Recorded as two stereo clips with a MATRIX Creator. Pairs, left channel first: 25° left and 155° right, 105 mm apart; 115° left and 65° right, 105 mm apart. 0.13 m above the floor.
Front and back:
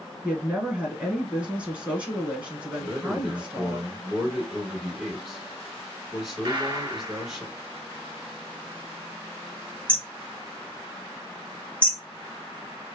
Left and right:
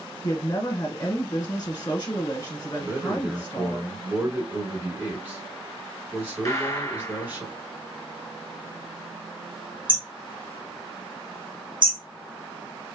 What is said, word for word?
He had never had any business or social relations of any Better, kind with Stalin. Lord it over the apes, for so long as thou shalt.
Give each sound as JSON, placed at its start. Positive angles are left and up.
{"t": 0.2, "sound": "a woman speaking", "azimuth_deg": 130, "distance_m": 1.4}
{"t": 2.8, "sound": "a man speaking", "azimuth_deg": -75, "distance_m": 1.8}
{"t": 6.5, "sound": "a gunshot", "azimuth_deg": 165, "distance_m": 1.0}
{"t": 9.9, "sound": "hammering", "azimuth_deg": -55, "distance_m": 1.6}